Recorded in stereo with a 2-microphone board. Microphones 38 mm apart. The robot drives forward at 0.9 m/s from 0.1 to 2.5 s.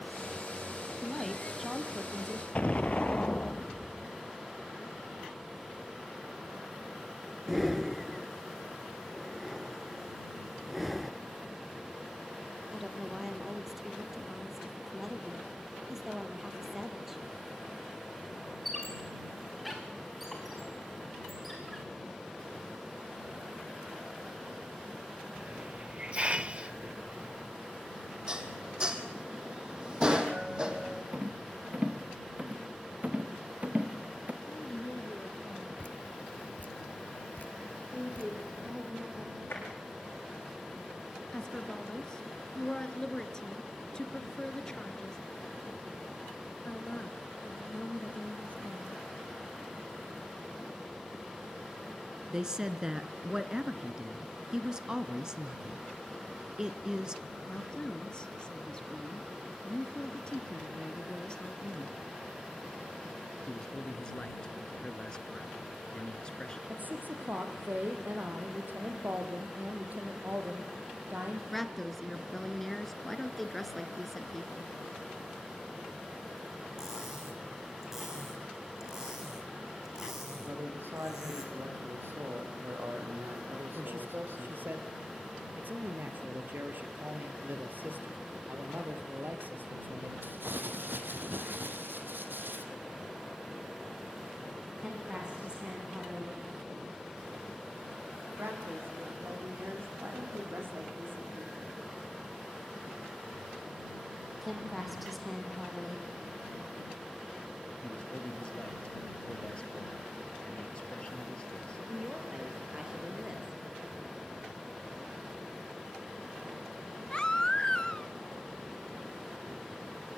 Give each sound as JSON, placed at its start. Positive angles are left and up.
{"t": 1.0, "sound": "a woman speaking", "side_deg": 5, "distance_m": 2.5}
{"t": 2.5, "sound": "an explosion", "side_deg": 40, "distance_m": 0.9}
{"t": 7.5, "sound": "breathing", "side_deg": 0, "distance_m": 0.6}
{"t": 12.7, "sound": "a woman speaking", "side_deg": -10, "distance_m": 3.0}
{"t": 18.6, "sound": "a squeak", "side_deg": 0, "distance_m": 5.5}
{"t": 25.4, "sound": "a hiss", "side_deg": -30, "distance_m": 0.6}
{"t": 28.3, "sound": "dishes clattering", "side_deg": -20, "distance_m": 3.0}
{"t": 31.1, "sound": "a rattle", "side_deg": -35, "distance_m": 1.8}
{"t": 34.4, "sound": "a woman speaking", "side_deg": 50, "distance_m": 2.5}
{"t": 35.8, "sound": "dripping", "side_deg": 45, "distance_m": 0.8}
{"t": 37.9, "sound": "a woman speaking", "side_deg": -15, "distance_m": 5.0}
{"t": 39.5, "sound": "tapping", "side_deg": 65, "distance_m": 8.5}
{"t": 41.3, "sound": "a woman speaking", "side_deg": 20, "distance_m": 2.0}
{"t": 46.6, "sound": "a woman speaking", "side_deg": 35, "distance_m": 1.8}
{"t": 52.3, "sound": "a woman speaking", "side_deg": -20, "distance_m": 1.1}
{"t": 57.5, "sound": "a woman speaking", "side_deg": 25, "distance_m": 1.5}
{"t": 63.5, "sound": "a man speaking", "side_deg": 25, "distance_m": 1.4}
{"t": 66.7, "sound": "a woman speaking", "side_deg": -55, "distance_m": 4.5}
{"t": 71.5, "sound": "a woman speaking", "side_deg": 5, "distance_m": 1.8}
{"t": 76.8, "sound": "cutlery clinking", "side_deg": -10, "distance_m": 5.5}
{"t": 80.4, "sound": "a man speaking", "side_deg": -75, "distance_m": 6.5}
{"t": 83.8, "sound": "a man speaking", "side_deg": -60, "distance_m": 3.0}
{"t": 90.2, "sound": "crumpling", "side_deg": -65, "distance_m": 1.8}
{"t": 94.8, "sound": "a woman speaking", "side_deg": -25, "distance_m": 8.5}
{"t": 98.4, "sound": "a woman speaking", "side_deg": -70, "distance_m": 8.0}
{"t": 104.4, "sound": "a woman speaking", "side_deg": 0, "distance_m": 5.5}
{"t": 107.8, "sound": "a man speaking", "side_deg": 30, "distance_m": 2.5}
{"t": 111.9, "sound": "a woman speaking", "side_deg": -20, "distance_m": 3.0}
{"t": 117.1, "sound": "a baby crying", "side_deg": 25, "distance_m": 0.9}